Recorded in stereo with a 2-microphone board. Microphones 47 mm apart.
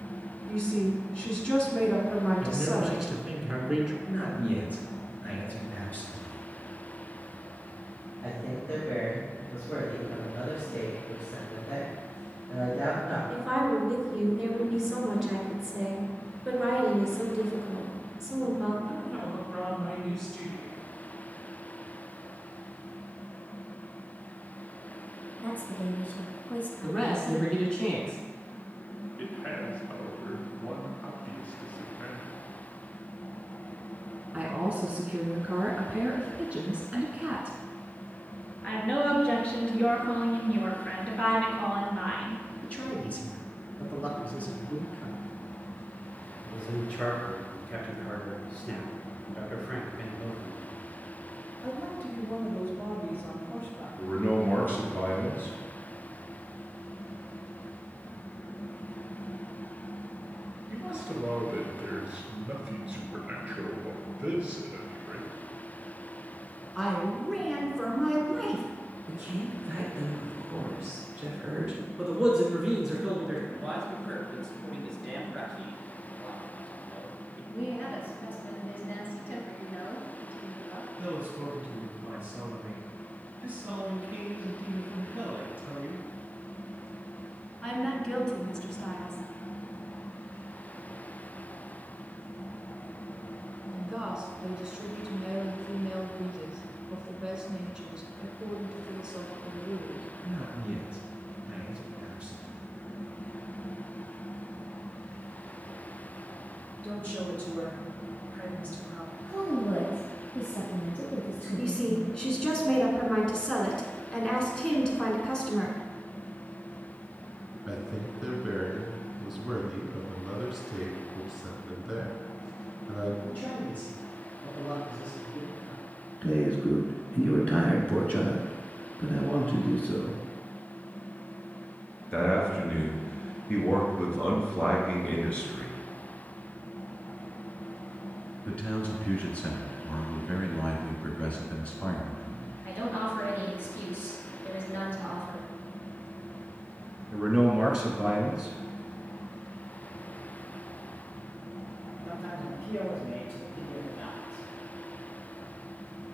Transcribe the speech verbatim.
You see, she's just made up her mind to sell. Never cease to think how great you are. Not yet, I answered absently. I think the bear was worthy of another state to send the deck, and I doubt not. If I were with you, there would be so much I could say, but writing is so difficult, so involved. I don't know what wrong I used to. That's the day we should hoist. The rest never get a chance. It has, however, one obvious disadvantage. I also secured in the car a pair of pigeons and a cat. I have no objection to your calling him your friend if I may call him mine. The try easier, but the luck is a good kind. Lieutenant Charter, Captain Carter, Snap, Doctor Frank Van Logan. I'd like to be one of those bobbies on horseback. There were no marks of violence. You must allow that there's nothing supernatural about this, at any rate. I ran for my life. We can't fight them, of course, Jeff urged. But the woods and ravines are filled with their wise and perfect supporting this damn rocky. We have a specimen of his nasty temper, you know. Bill has spoken to my Solomon. This Solomon King is a demon from hell, I tell you. I am not guilty, Mister Styles. And thus they distribute male and female breeders of the best natures according to philosophical rules. Not yet. I answered first. Don't show it to her, cried Mister Crow. Homewood, he supplemented with his tweet. You see, she's just made up her mind to sell it, and asked him to find a customer. I think their burial was worthy of another state which sent them there. And I will try to see what the luck is this good. Play is good, and you are tired, poor child, but I want to do so. That afternoon, he worked with unflagging industry. The towns of Puget Sound are a very lively, progressive, and inspiring. I don't offer any excuse. There is none to offer. There were no marks of violence. Not that an appeal was made to the people of the balance.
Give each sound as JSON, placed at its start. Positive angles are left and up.
{"t": 0.5, "sound": "a woman speaking", "side_deg": 20, "distance_m": 1.4}
{"t": 2.4, "sound": "a man speaking", "side_deg": -10, "distance_m": 1.2}
{"t": 4.1, "sound": "a man speaking", "side_deg": 35, "distance_m": 2.0}
{"t": 8.2, "sound": "a man speaking", "side_deg": 55, "distance_m": 2.5}
{"t": 13.3, "sound": "a woman speaking", "side_deg": -10, "distance_m": 1.7}
{"t": 18.9, "sound": "a woman speaking", "side_deg": 10, "distance_m": 1.5}
{"t": 25.4, "sound": "a woman speaking", "side_deg": 35, "distance_m": 1.3}
{"t": 26.8, "sound": "a man speaking", "side_deg": 20, "distance_m": 1.1}
{"t": 29.2, "sound": "a man speaking", "side_deg": 35, "distance_m": 1.3}
{"t": 34.3, "sound": "a woman speaking", "side_deg": -30, "distance_m": 1.3}
{"t": 38.6, "sound": "a woman speaking", "side_deg": 25, "distance_m": 1.6}
{"t": 42.6, "sound": "a man speaking", "side_deg": 30, "distance_m": 1.3}
{"t": 46.4, "sound": "a man speaking", "side_deg": 30, "distance_m": 2.0}
{"t": 51.6, "sound": "a woman speaking", "side_deg": 40, "distance_m": 1.8}
{"t": 54.0, "sound": "a man speaking", "side_deg": 45, "distance_m": 1.7}
{"t": 60.7, "sound": "a man speaking", "side_deg": -20, "distance_m": 1.6}
{"t": 66.8, "sound": "a woman speaking", "side_deg": 5, "distance_m": 1.2}
{"t": 69.1, "sound": "a woman speaking", "side_deg": -15, "distance_m": 1.6}
{"t": 72.0, "sound": "a man speaking", "side_deg": -10, "distance_m": 1.4}
{"t": 73.5, "sound": "a man speaking", "side_deg": 15, "distance_m": 1.8}
{"t": 77.5, "sound": "a woman speaking", "side_deg": 45, "distance_m": 2.0}
{"t": 81.0, "sound": "a man speaking", "side_deg": -25, "distance_m": 2.0}
{"t": 87.6, "sound": "a woman speaking", "side_deg": 15, "distance_m": 1.2}
{"t": 93.7, "sound": "a woman speaking", "side_deg": -20, "distance_m": 1.0}
{"t": 100.2, "sound": "a man speaking", "side_deg": -20, "distance_m": 1.7}
{"t": 106.8, "sound": "a woman speaking", "side_deg": 35, "distance_m": 2.5}
{"t": 109.2, "sound": "a woman speaking", "side_deg": 40, "distance_m": 1.4}
{"t": 111.6, "sound": "a woman speaking", "side_deg": 15, "distance_m": 1.3}
{"t": 117.7, "sound": "a man speaking", "side_deg": -5, "distance_m": 1.6}
{"t": 123.3, "sound": "a man speaking", "side_deg": 35, "distance_m": 1.7}
{"t": 126.2, "sound": "a man speaking", "side_deg": 30, "distance_m": 1.2}
{"t": 132.1, "sound": "a man speaking", "side_deg": 30, "distance_m": 1.5}
{"t": 138.4, "sound": "a man speaking", "side_deg": 30, "distance_m": 1.2}
{"t": 142.7, "sound": "a woman speaking", "side_deg": 50, "distance_m": 2.5}
{"t": 147.1, "sound": "a man speaking", "side_deg": -10, "distance_m": 1.4}
{"t": 152.1, "sound": "a man speaking", "side_deg": 40, "distance_m": 2.0}